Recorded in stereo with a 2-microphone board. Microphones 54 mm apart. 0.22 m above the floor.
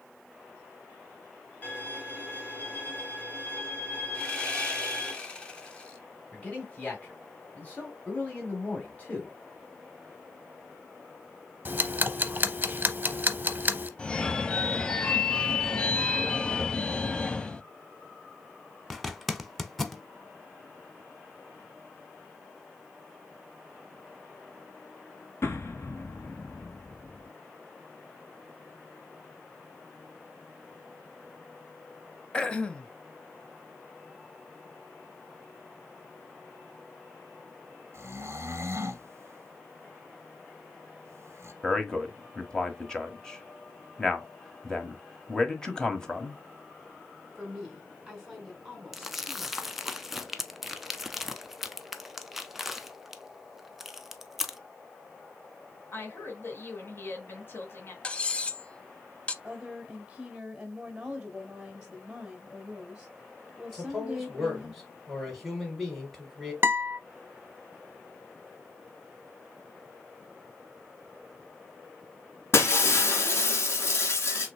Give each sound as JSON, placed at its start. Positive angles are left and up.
{"t": 1.6, "sound": "a violin", "side_deg": 35, "distance_m": 2.0}
{"t": 4.1, "sound": "sawing", "side_deg": 20, "distance_m": 1.1}
{"t": 6.3, "sound": "a man speaking", "side_deg": 25, "distance_m": 1.6}
{"t": 11.7, "sound": "ticking", "side_deg": -35, "distance_m": 0.7}
{"t": 14.0, "sound": "a phone ringing", "side_deg": 15, "distance_m": 0.5}
{"t": 18.9, "sound": "a zipper", "side_deg": 0, "distance_m": 0.7}
{"t": 25.4, "sound": "an explosion", "side_deg": 55, "distance_m": 1.3}
{"t": 32.3, "sound": "throat clearing", "side_deg": 20, "distance_m": 0.5}
{"t": 37.9, "sound": "snoring", "side_deg": -55, "distance_m": 0.7}
{"t": 41.6, "sound": "a man speaking", "side_deg": 15, "distance_m": 1.0}
{"t": 47.4, "sound": "a woman speaking", "side_deg": -10, "distance_m": 2.5}
{"t": 48.9, "sound": "crumpling", "side_deg": -5, "distance_m": 0.6}
{"t": 55.9, "sound": "a woman speaking", "side_deg": 45, "distance_m": 1.8}
{"t": 58.0, "sound": "cutlery clinking", "side_deg": 20, "distance_m": 0.6}
{"t": 59.4, "sound": "a woman speaking", "side_deg": -15, "distance_m": 1.2}
{"t": 63.7, "sound": "a man speaking", "side_deg": 0, "distance_m": 3.5}
{"t": 66.6, "sound": "a guitar", "side_deg": -45, "distance_m": 0.6}
{"t": 72.5, "sound": "breaking glass", "side_deg": 55, "distance_m": 1.8}